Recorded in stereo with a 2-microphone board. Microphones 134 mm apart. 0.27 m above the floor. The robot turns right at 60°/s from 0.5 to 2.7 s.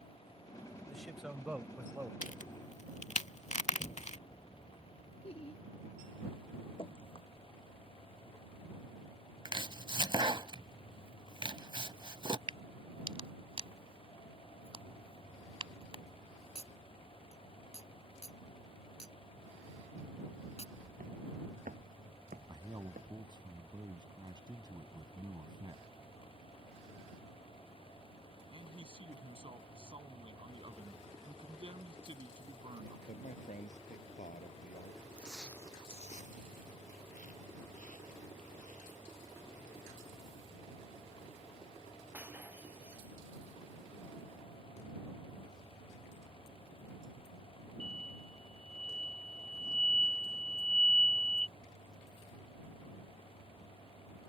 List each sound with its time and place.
0.9 s a man speaking: 5° left (ahead or behind); by 2.1 s 20° right (ahead or behind)
2.2 s a crack: 75° left (ahead or behind); by 4.2 s 60° left (ahead or behind)
3.8 s an explosion: 45° left (ahead or behind)
5.2 s laughter: 50° left (ahead or behind)
6.8 s dripping: 40° left (ahead or behind)
9.4 s chopping: 35° right (ahead or behind)
12.5 s a crack: 45° right (ahead or behind)
16.6 s a clink: 50° left (ahead or behind)
20.8 s footsteps: 85° right; by 23.5 s 90° right
22.5 s a man speaking: 35° right (ahead or behind)
28.5 s a man speaking: 45° right (ahead or behind)
33.1 s a man speaking: 70° left (ahead or behind)
35.2 s footsteps: 10° right (ahead or behind); by 40.5 s 70° left (ahead or behind)
42.1 s breaking glass: 15° right (ahead or behind)
47.8 s an explosion: 55° right (ahead or behind)